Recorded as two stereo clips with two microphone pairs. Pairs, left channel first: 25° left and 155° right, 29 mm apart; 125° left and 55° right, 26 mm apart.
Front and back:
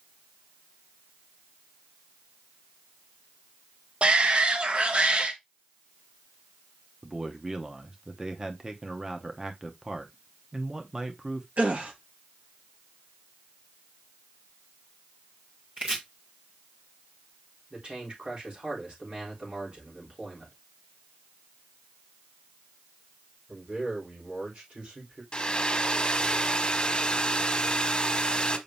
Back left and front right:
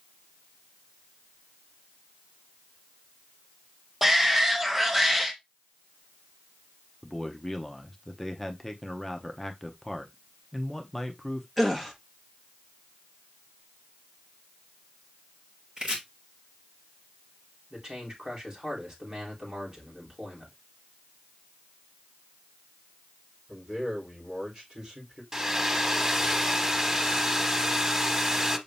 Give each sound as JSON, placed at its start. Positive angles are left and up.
{"t": 4.0, "sound": "a shout", "azimuth_deg": -130, "distance_m": 0.7}
{"t": 7.0, "sound": "a man speaking", "azimuth_deg": -165, "distance_m": 0.8}
{"t": 11.6, "sound": "a gasp", "azimuth_deg": -145, "distance_m": 1.7}
{"t": 15.8, "sound": "chopping", "azimuth_deg": -120, "distance_m": 3.0}
{"t": 17.7, "sound": "a man speaking", "azimuth_deg": -115, "distance_m": 3.5}
{"t": 23.5, "sound": "a man speaking", "azimuth_deg": -125, "distance_m": 4.0}
{"t": 25.3, "sound": "a hair dryer", "azimuth_deg": -5, "distance_m": 1.0}